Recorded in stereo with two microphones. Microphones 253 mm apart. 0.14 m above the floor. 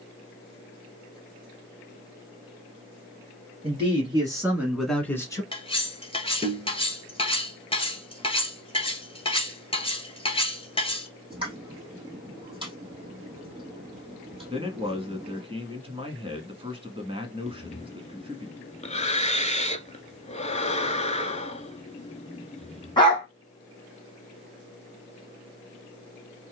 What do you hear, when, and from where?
3.6 s a man speaking: 20° right (ahead or behind), 2.5 m; by 5.4 s 15° left (ahead or behind), 1.6 m
5.5 s cutlery clinking: 20° left (ahead or behind), 1.4 m
11.3 s a pop: 20° right (ahead or behind), 2.5 m
14.5 s a man speaking: 20° right (ahead or behind), 1.2 m
17.5 s breathing: 25° left (ahead or behind), 0.5 m
23.0 s a dog barking: 20° left (ahead or behind), 2 m